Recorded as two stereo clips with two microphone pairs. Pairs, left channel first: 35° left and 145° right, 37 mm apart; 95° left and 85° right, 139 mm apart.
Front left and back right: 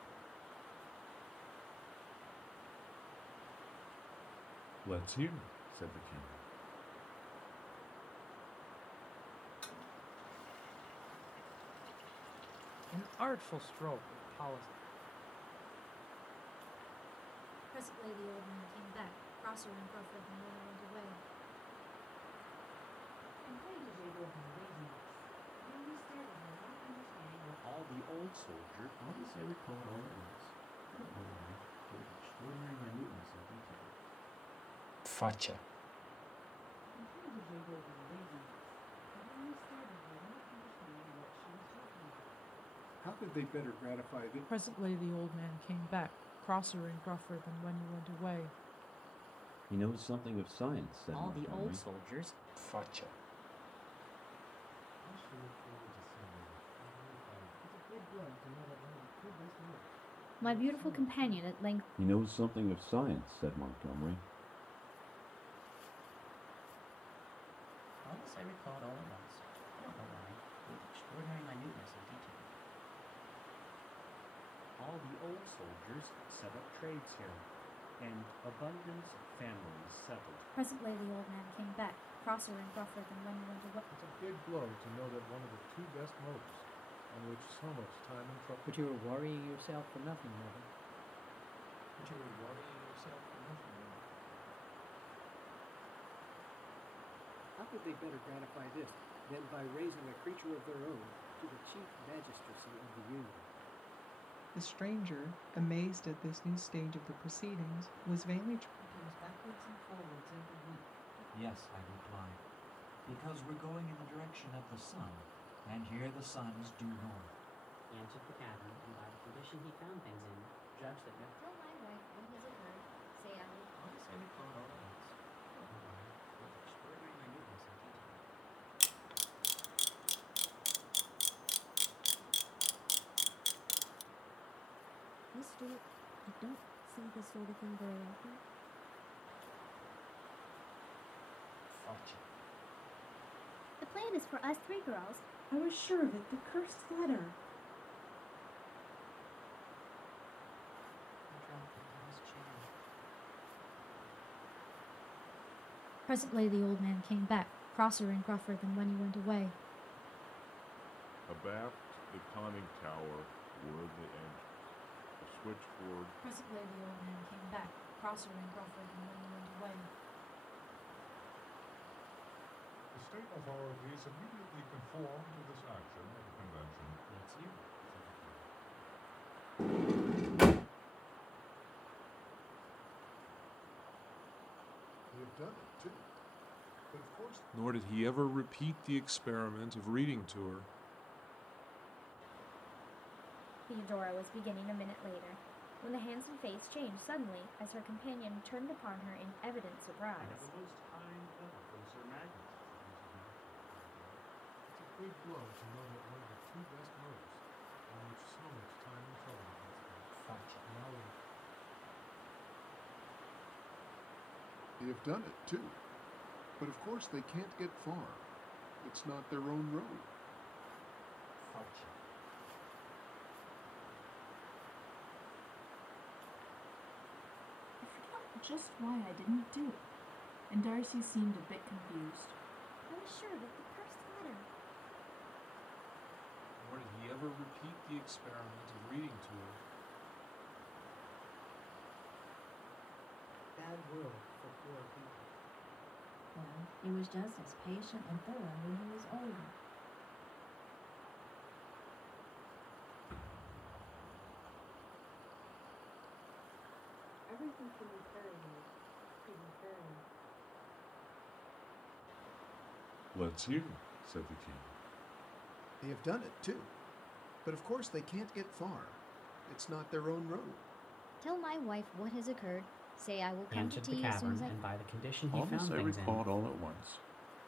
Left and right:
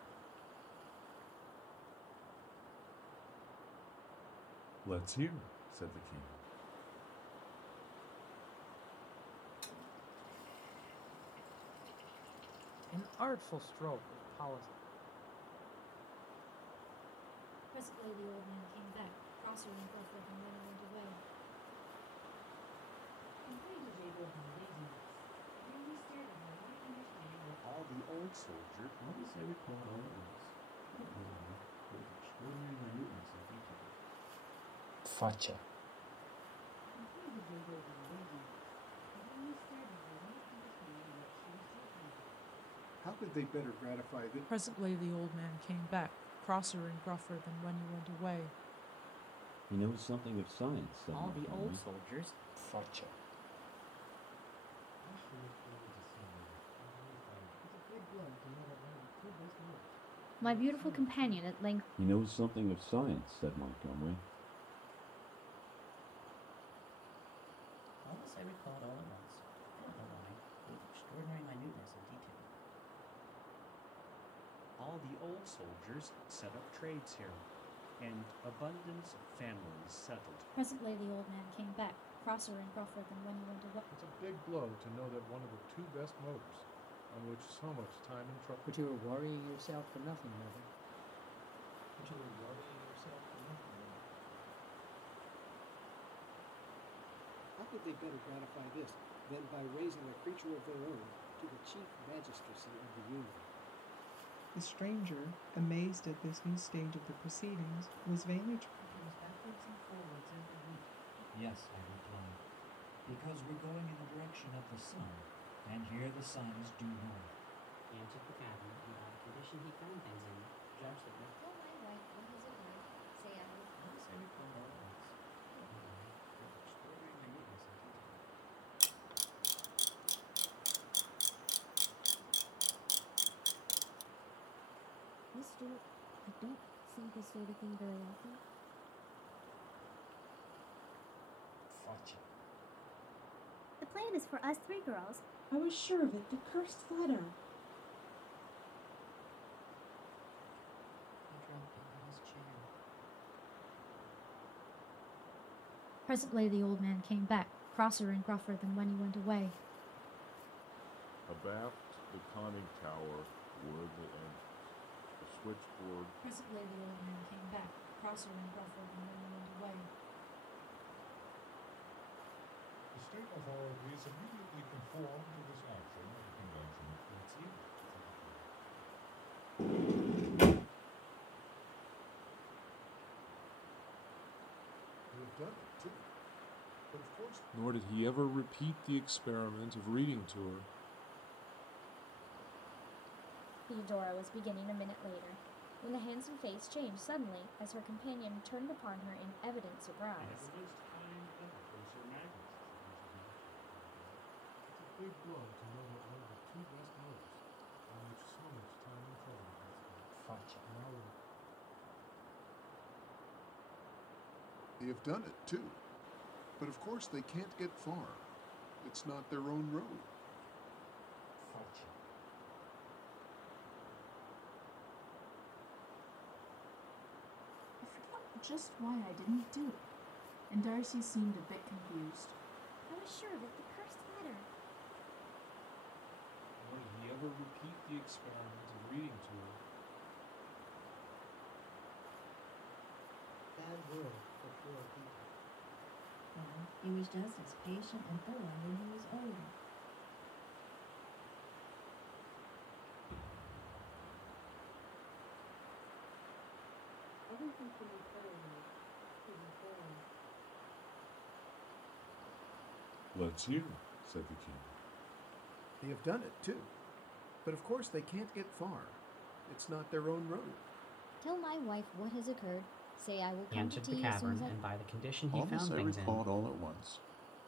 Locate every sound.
4.8 s a man speaking: 30° left, 1.1 m
9.6 s a toilet flushing: 100° left, 2.5 m
12.9 s a man speaking: 95° left, 0.6 m
17.7 s a woman speaking: 120° left, 3 m
23.4 s a woman speaking: 95° left, 3 m
27.6 s a man speaking: 130° right, 1.1 m
29.0 s a man speaking: 110° left, 4.5 m
35.0 s a man speaking: 50° right, 0.9 m
36.8 s a woman speaking: 85° left, 3 m
43.0 s a man speaking: 30° left, 1.6 m
44.5 s a woman speaking: 5° left, 0.5 m
49.7 s a man speaking: 85° right, 0.9 m
51.1 s a man speaking: 145° right, 0.7 m
52.6 s a man speaking: 80° right, 1.3 m
55.0 s a man speaking: 95° left, 6 m
57.6 s a man speaking: 110° left, 5.5 m
60.4 s a woman speaking: 15° left, 0.8 m
62.0 s a man speaking: 125° right, 0.7 m
68.0 s a man speaking: 105° left, 3.5 m
74.8 s a man speaking: straight ahead, 1.2 m
80.6 s a woman speaking: 55° left, 1.0 m
83.9 s a man speaking: straight ahead, 1.2 m
88.7 s a man speaking: 140° right, 0.7 m
92.0 s a man speaking: 45° right, 2 m
97.6 s a man speaking: 120° right, 1.0 m
104.5 s a woman speaking: 100° left, 1.1 m
108.8 s a woman speaking: 100° left, 6 m
111.3 s a man speaking: 100° left, 6 m
117.9 s a man speaking: 95° left, 3 m
121.4 s a woman speaking: 80° left, 3 m
123.8 s a man speaking: 90° left, 6 m
128.8 s a camera shutter: 50° right, 0.7 m
135.3 s a woman speaking: 75° right, 0.9 m
141.7 s a man speaking: 75° left, 3 m
143.8 s a woman speaking: 10° right, 1.2 m
145.5 s a woman speaking: 45° left, 1.1 m
151.3 s a woman speaking: 85° left, 6.5 m
156.1 s a woman speaking: 25° left, 1.0 m
161.3 s a man speaking: 60° left, 0.6 m
166.2 s a woman speaking: 85° left, 5.5 m
172.9 s a man speaking: 90° left, 3.5 m
177.1 s a man speaking: 105° left, 6 m
179.6 s a sliding door: 130° left, 1.3 m
185.1 s a man speaking: 25° right, 2.5 m
187.5 s a man speaking: 120° left, 0.5 m
193.7 s a woman speaking: 50° left, 1.0 m
200.2 s a man speaking: 95° left, 6 m
204.7 s a man speaking: 120° left, 3 m
210.1 s a man speaking: 15° left, 2.0 m
214.8 s a man speaking: straight behind, 0.7 m
221.4 s a man speaking: 85° left, 1.8 m
227.8 s a woman speaking: 145° right, 1.3 m
232.9 s a woman speaking: straight ahead, 1.0 m
236.6 s a man speaking: 105° left, 4.5 m
243.6 s a man speaking: 50° left, 2.5 m
246.3 s a woman speaking: 90° left, 5 m
253.1 s an explosion: 65° left, 3 m
257.3 s a woman speaking: 115° left, 2 m
263.1 s a man speaking: 100° left, 1.5 m
265.8 s a man speaking: 20° right, 1.0 m
271.2 s a woman speaking: 95° left, 0.6 m
273.5 s a man speaking: 5° right, 2.0 m
275.3 s a man speaking: 130° right, 0.8 m